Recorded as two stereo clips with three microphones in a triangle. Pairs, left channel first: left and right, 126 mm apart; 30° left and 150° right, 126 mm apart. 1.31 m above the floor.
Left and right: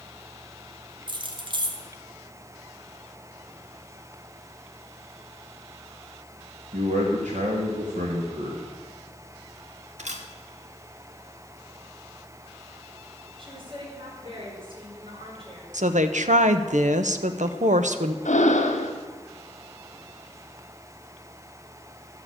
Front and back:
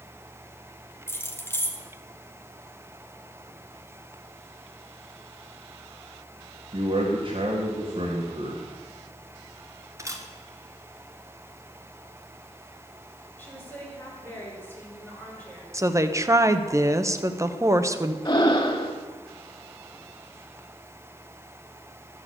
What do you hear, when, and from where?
1.1 s keys jangling: 40° right, 1.3 m
6.7 s a man speaking: 105° right, 1.8 m
10.0 s a camera shutter: 85° right, 1.5 m
13.4 s a woman speaking: 45° right, 4.5 m
15.7 s a woman speaking: 85° right, 1.0 m
18.2 s breathing: 80° left, 1.7 m